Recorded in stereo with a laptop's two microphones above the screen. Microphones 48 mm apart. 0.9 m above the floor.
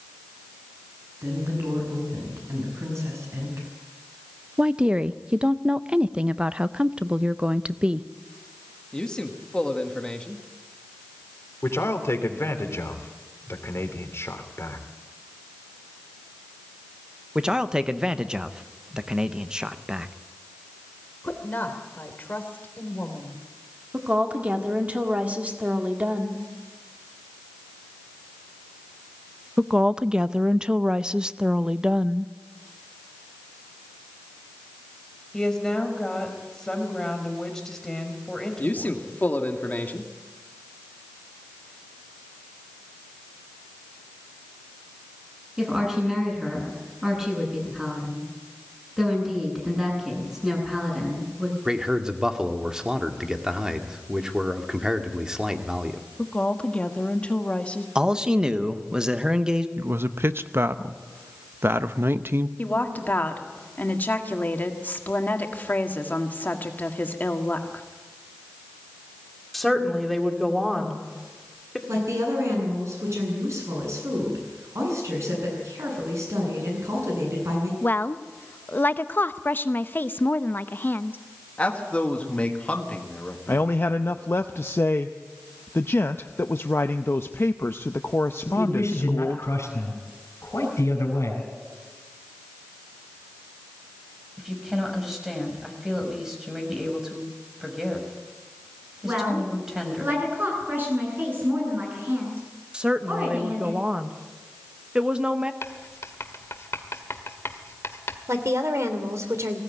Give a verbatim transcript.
Then the door opened, and the princess entered. Why, dearie, you don't know anything about how comfortable you're going to be. You seem full of information. Which I'll take advantage of, the Canadian shot back. Which I'll take advantage of, the Canadian shot back. Put not thy trust in woman. Cook all together until rice is thoroughly done. Cook all together until rice is thoroughly done. He has now got some ground on which to stand for intercourse. You seem full of information. If Archie married her, Archie would be the paladin. Though indeed, in that case, no paladin would... Great herds of buffalo were slaughtered to get the hides, which were of comparatively slight value. Cook all together until rice is... All she knew was that her engagement was a pitched battle. That of nineteen... He walked about and ejaculated splenetic phrases on the subject of his ill luck. Certainly they would go on. Like the other animals which are useful as food, oysters have been carefully studied and cultivated by me. Well, like a cloth brushing my face more than like a hand. Ask those who make hunting their... I only had enough left to say, the gent that was writing those papers to the correspondence school... did not crush them. Quite the other way. If you cannot understand, I feel at least you may be able to forgive. His well, tone grew tender. Like a cloth brushing my face more than like a hand. Certainly they would go on. It was no ma... Like the other animals which are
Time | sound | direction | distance
1.2 | a woman speaking | 80° right | 7.5 m
4.6 | a woman speaking | 25° right (ahead or behind) | 0.5 m
8.9 | a man speaking | 20° left (ahead or behind) | 1.4 m
11.6 | a man speaking | 65° left (ahead or behind) | 3 m
17.4 | a man speaking | 15° right (ahead or behind) | 0.8 m
21.2 | a woman speaking | 40° left (ahead or behind) | 3.5 m
23.9 | a woman speaking | 30° right (ahead or behind) | 1.7 m
29.6 | a woman speaking | 20° right (ahead or behind) | 0.6 m
35.3 | a woman speaking | 10° left (ahead or behind) | 4.5 m
38.6 | a man speaking | 35° left (ahead or behind) | 2.5 m
45.6 | a woman speaking | 10° right (ahead or behind) | 9.5 m
51.6 | a man speaking | 15° right (ahead or behind) | 2.5 m
56.2 | a woman speaking | 25° left (ahead or behind) | 1.6 m
58.0 | a man speaking | 15° right (ahead or behind) | 1.0 m
59.8 | a man speaking | 55° right (ahead or behind) | 0.7 m
62.6 | a woman speaking | 40° left (ahead or behind) | 1.6 m
69.5 | a woman speaking | 5° left (ahead or behind) | 1.9 m
71.9 | a woman speaking | 90° right | 8.5 m
77.8 | a woman speaking | 45° left (ahead or behind) | 0.8 m
81.6 | a man speaking | 30° left (ahead or behind) | 1.6 m
83.5 | a man speaking | 55° left (ahead or behind) | 0.6 m
88.5 | a man speaking | 85° left | 4.5 m
94.4 | a woman speaking | 10° right (ahead or behind) | 6 m
99.0 | a woman speaking | 45° right (ahead or behind) | 9 m
102.7 | a woman speaking | 20° right (ahead or behind) | 0.9 m
105.6 | writing | 70° left (ahead or behind) | 1.6 m
108.3 | a woman speaking | 85° right | 2.5 m